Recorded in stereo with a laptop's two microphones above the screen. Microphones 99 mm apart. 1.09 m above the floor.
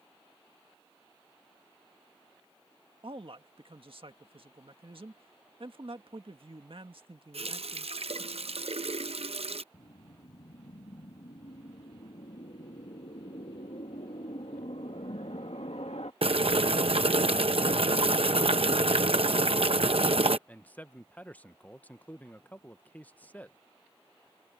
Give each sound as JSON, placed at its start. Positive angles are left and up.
{"t": 3.0, "sound": "a man speaking", "side_deg": -60}
{"t": 7.3, "sound": "a running tap", "side_deg": -75}
{"t": 9.7, "sound": "a whoosh", "side_deg": 85}
{"t": 16.2, "sound": "boiling", "side_deg": -65}
{"t": 20.5, "sound": "a man speaking", "side_deg": 15}